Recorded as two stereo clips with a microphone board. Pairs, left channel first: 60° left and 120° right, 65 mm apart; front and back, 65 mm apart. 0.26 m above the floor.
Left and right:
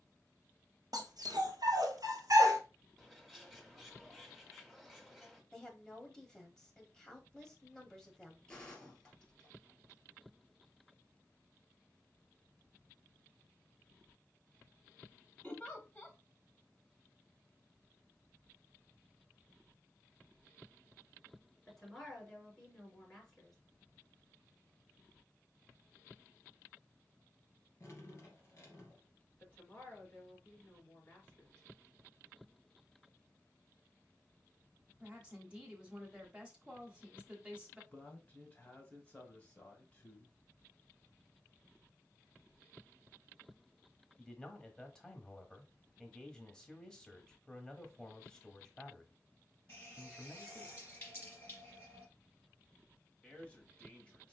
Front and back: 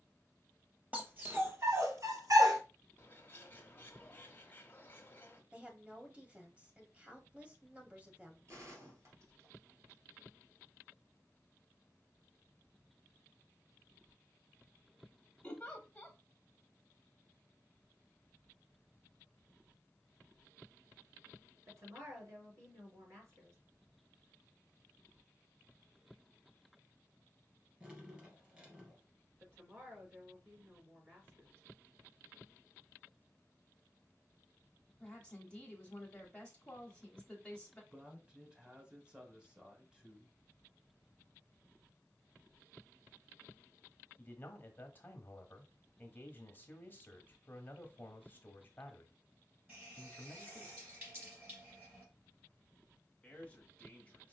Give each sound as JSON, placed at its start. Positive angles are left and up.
{"t": 0.9, "sound": "a dog barking", "azimuth_deg": -115, "distance_m": 1.3}
{"t": 3.0, "sound": "a bird", "azimuth_deg": -30, "distance_m": 0.9}
{"t": 5.5, "sound": "a woman speaking", "azimuth_deg": 125, "distance_m": 1.1}
{"t": 8.5, "sound": "a gunshot", "azimuth_deg": 135, "distance_m": 2.0}
{"t": 15.4, "sound": "a giggle", "azimuth_deg": 35, "distance_m": 1.1}
{"t": 21.7, "sound": "a woman speaking", "azimuth_deg": 140, "distance_m": 3.0}
{"t": 27.8, "sound": "dripping", "azimuth_deg": 110, "distance_m": 2.5}
{"t": 29.4, "sound": "a woman speaking", "azimuth_deg": 120, "distance_m": 3.0}
{"t": 35.0, "sound": "a woman speaking", "azimuth_deg": -55, "distance_m": 1.1}
{"t": 37.9, "sound": "a man speaking", "azimuth_deg": 110, "distance_m": 1.6}
{"t": 44.2, "sound": "a man speaking", "azimuth_deg": -10, "distance_m": 1.1}
{"t": 49.7, "sound": "a running tap", "azimuth_deg": 120, "distance_m": 2.5}
{"t": 53.2, "sound": "a man speaking", "azimuth_deg": 25, "distance_m": 1.3}